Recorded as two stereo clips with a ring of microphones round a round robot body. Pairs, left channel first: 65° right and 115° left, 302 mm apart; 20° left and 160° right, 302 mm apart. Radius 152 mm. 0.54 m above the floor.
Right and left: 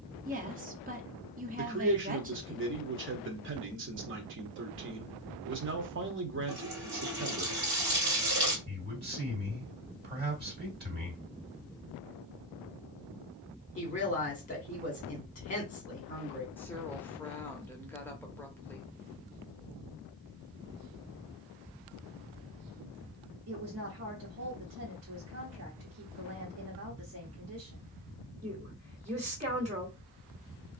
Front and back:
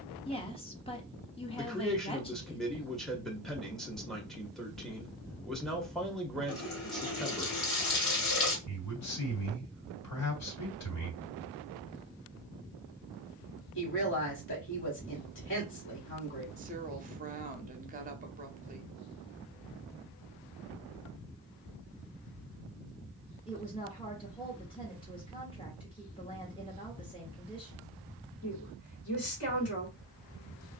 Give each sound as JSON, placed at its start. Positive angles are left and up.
{"t": 0.2, "sound": "a woman speaking", "azimuth_deg": 75, "distance_m": 0.8}
{"t": 1.6, "sound": "a man speaking", "azimuth_deg": 110, "distance_m": 0.9}
{"t": 6.5, "sound": "a running tap", "azimuth_deg": 70, "distance_m": 1.6}
{"t": 8.7, "sound": "a man speaking", "azimuth_deg": 55, "distance_m": 2.0}
{"t": 13.8, "sound": "a woman speaking", "azimuth_deg": -10, "distance_m": 1.7}
{"t": 16.6, "sound": "a woman speaking", "azimuth_deg": -145, "distance_m": 0.7}
{"t": 23.5, "sound": "a woman speaking", "azimuth_deg": 95, "distance_m": 1.1}
{"t": 28.4, "sound": "a woman speaking", "azimuth_deg": 50, "distance_m": 1.9}